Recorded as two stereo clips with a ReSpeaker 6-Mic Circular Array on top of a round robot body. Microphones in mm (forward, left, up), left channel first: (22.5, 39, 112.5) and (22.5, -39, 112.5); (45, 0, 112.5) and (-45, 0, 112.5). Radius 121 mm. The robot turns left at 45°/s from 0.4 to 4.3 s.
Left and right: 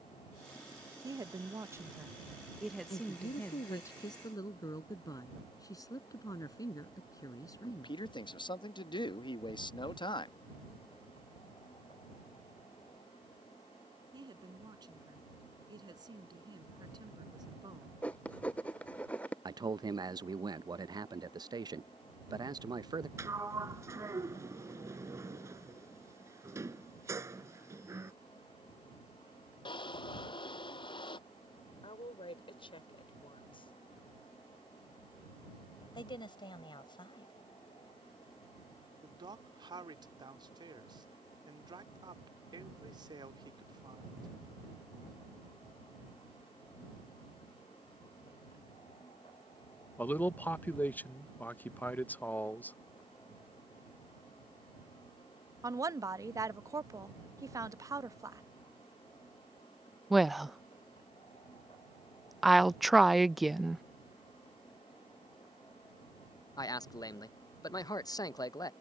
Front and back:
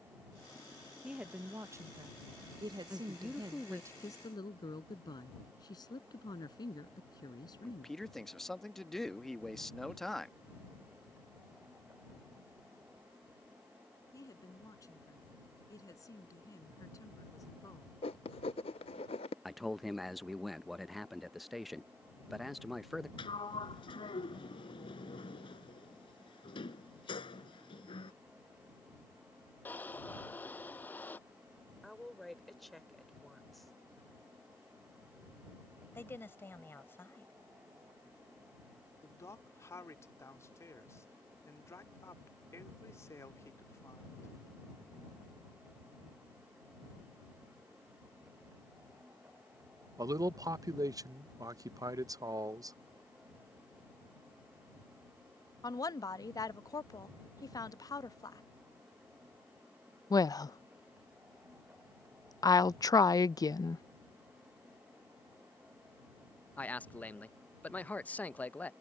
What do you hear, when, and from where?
1.0 s a woman speaking: 100° right; by 3.9 s 130° left
2.9 s a woman speaking: 110° left; by 8.0 s 45° left
7.6 s a man speaking: 85° left
14.1 s a woman speaking: 55° right
18.0 s writing: 20° left
19.4 s a man speaking: 90° right
23.2 s a sliding door: 35° right
29.6 s a drawer: 70° left
31.8 s a woman speaking: 90° left
36.0 s a woman speaking: 65° left
39.0 s a man speaking: 60° right
50.0 s a man speaking: 150° left
55.6 s a woman speaking: 45° right
60.1 s a woman speaking: straight ahead
66.6 s a man speaking: 70° left